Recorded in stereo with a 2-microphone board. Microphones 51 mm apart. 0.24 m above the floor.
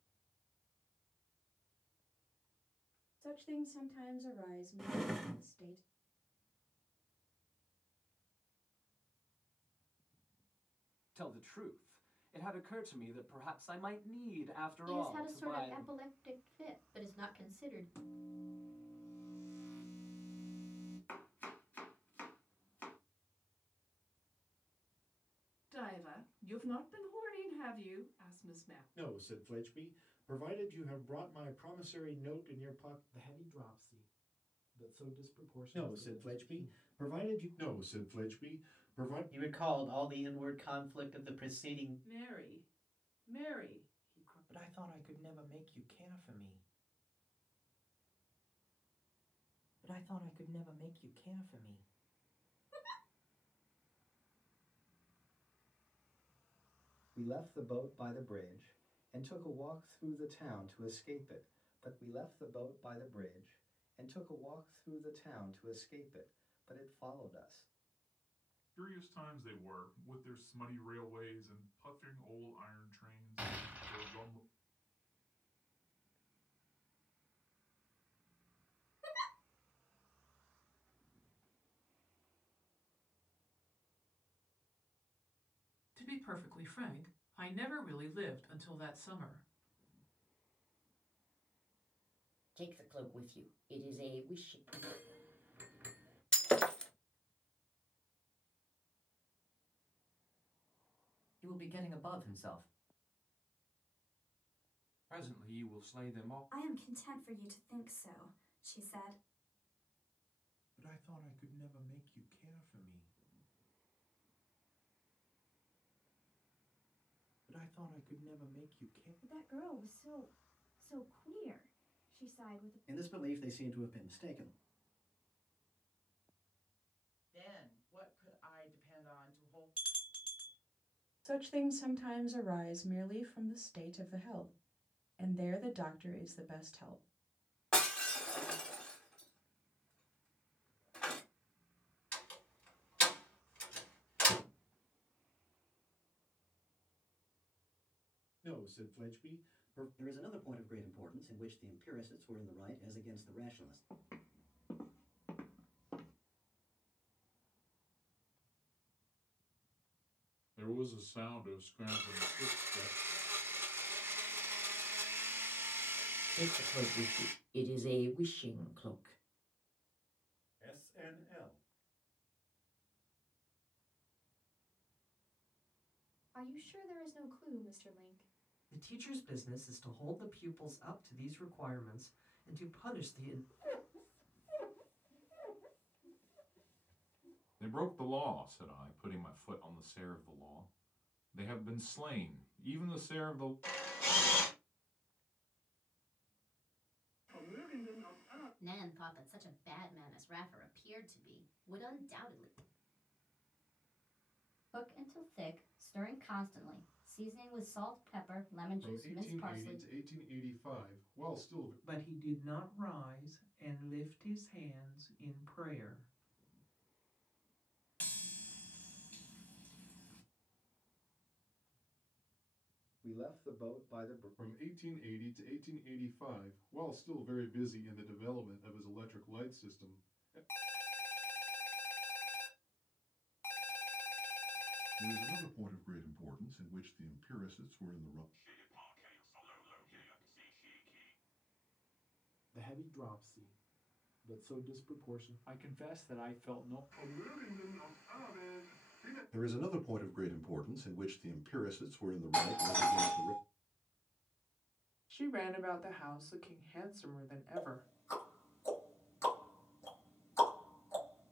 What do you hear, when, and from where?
3.2 s a woman speaking: 25° left (ahead or behind), 1.5 m; by 5.8 s 30° left (ahead or behind), 2 m
4.8 s a drawer: centre (ahead or behind), 0.6 m
11.2 s a man speaking: 25° left (ahead or behind), 1.7 m
14.9 s a woman speaking: 5° right (ahead or behind), 1.3 m
17.9 s a microwave: 55° left (ahead or behind), 2 m
21.1 s chopping: 35° left (ahead or behind), 1.0 m
25.7 s a woman speaking: 30° left (ahead or behind), 1.9 m
28.9 s a man speaking: 45° left (ahead or behind), 2.5 m
33.1 s a man speaking: 20° right (ahead or behind), 1.3 m
35.7 s a man speaking: 10° left (ahead or behind), 1.6 m
37.6 s a man speaking: 40° left (ahead or behind), 1.8 m
39.3 s a man speaking: 25° right (ahead or behind), 1.0 m
42.0 s a woman speaking: 45° left (ahead or behind), 1.5 m
44.5 s a man speaking: 20° right (ahead or behind), 0.9 m
49.8 s a man speaking: 50° left (ahead or behind), 1.9 m
52.7 s a giggle: 55° left (ahead or behind), 1.0 m
57.1 s a man speaking: 30° left (ahead or behind), 2 m
62.0 s a man speaking: 20° left (ahead or behind), 1.0 m
68.8 s a man speaking: 55° left (ahead or behind), 2.5 m
73.4 s an explosion: 20° right (ahead or behind), 1.0 m
79.0 s a giggle: 60° left (ahead or behind), 1.5 m
86.0 s a woman speaking: 50° left (ahead or behind), 2.5 m
92.6 s a man speaking: 25° right (ahead or behind), 1.0 m
94.7 s a bell: 35° right (ahead or behind), 0.7 m
96.3 s breaking glass: 15° left (ahead or behind), 0.6 m
101.4 s a man speaking: 40° left (ahead or behind), 1.2 m
105.1 s a man speaking: 25° left (ahead or behind), 1.5 m
106.5 s a woman speaking: 50° left (ahead or behind), 2.5 m
110.8 s a man speaking: 55° left (ahead or behind), 2.5 m
117.5 s a man speaking: 15° left (ahead or behind), 1.3 m
119.2 s a woman speaking: 20° left (ahead or behind), 1.1 m
122.9 s a man speaking: 40° left (ahead or behind), 2.0 m
127.3 s a woman speaking: 50° left (ahead or behind), 2.5 m
129.8 s a bell: 20° right (ahead or behind), 1.4 m
131.2 s a woman speaking: 15° right (ahead or behind), 1.1 m
137.7 s breaking glass: 15° left (ahead or behind), 0.9 m
142.1 s a door slam: 30° left (ahead or behind), 2 m
148.4 s a man speaking: 45° left (ahead or behind), 2.5 m
150.0 s a man speaking: 20° left (ahead or behind), 1.0 m
153.9 s footsteps: 80° left, 1.4 m; by 156.1 s 5° left (ahead or behind), 0.8 m
160.6 s a man speaking: 45° left (ahead or behind), 2 m
161.9 s a blender: 50° right (ahead or behind), 0.7 m
166.3 s a man speaking: 40° left (ahead or behind), 2.5 m
170.6 s a man speaking: 40° left (ahead or behind), 1.5 m
176.3 s a woman speaking: 10° right (ahead or behind), 1.5 m
178.7 s a man speaking: 50° left (ahead or behind), 2.5 m
183.5 s a squeak: 45° left (ahead or behind), 0.7 m
187.6 s a man speaking: 25° left (ahead or behind), 1.3 m
193.6 s a camera shutter: 45° left (ahead or behind), 2 m
197.3 s a man speaking: 10° left (ahead or behind), 1.0 m
198.6 s a woman speaking: 55° left (ahead or behind), 2.5 m
202.6 s breathing: 50° left (ahead or behind), 2.5 m
204.7 s a woman speaking: 15° left (ahead or behind), 1.2 m
208.8 s a man speaking: centre (ahead or behind), 1.8 m
211.8 s a woman speaking: 35° left (ahead or behind), 2 m
218.0 s a chime: 35° left (ahead or behind), 0.6 m
223.0 s a man speaking: 15° left (ahead or behind), 1.3 m
224.4 s a man speaking: 45° left (ahead or behind), 1.6 m
230.5 s a ringtone: 55° left (ahead or behind), 0.7 m
235.0 s a man speaking: 30° right (ahead or behind), 1.7 m
238.3 s whispering: 20° left (ahead or behind), 2 m
242.5 s a man speaking: 20° left (ahead or behind), 2 m
245.5 s a man speaking: 15° right (ahead or behind), 1.0 m
246.9 s a man speaking: 50° left (ahead or behind), 2.5 m
249.3 s a man speaking: 5° left (ahead or behind), 1.7 m
252.3 s a doorbell: 35° left (ahead or behind), 1.7 m
255.1 s a woman speaking: 10° left (ahead or behind), 1.2 m
257.6 s ticking: 65° left (ahead or behind), 2.5 m